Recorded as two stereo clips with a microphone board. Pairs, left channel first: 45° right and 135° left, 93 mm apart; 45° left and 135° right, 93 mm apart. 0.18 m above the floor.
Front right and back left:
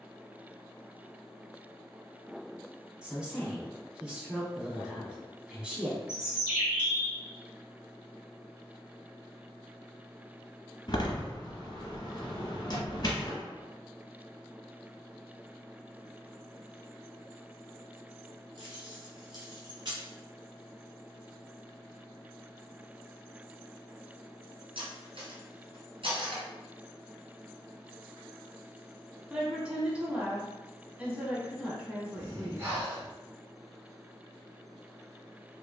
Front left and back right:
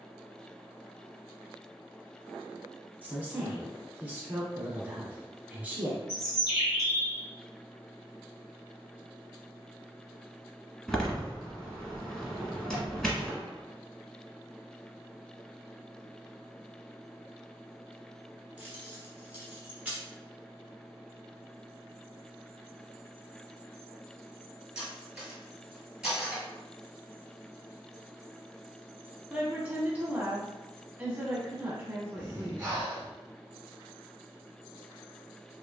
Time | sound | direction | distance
3.0 | a woman speaking | 165° right | 1.0 m
6.1 | a bird | 65° left | 1.9 m
10.9 | a door slam | 35° right | 1.1 m
18.6 | keys jangling | 150° left | 1.6 m
24.8 | cutlery clinking | 145° left | 1.6 m
29.3 | a woman speaking | 175° right | 1.0 m
32.2 | breathing | 175° left | 1.5 m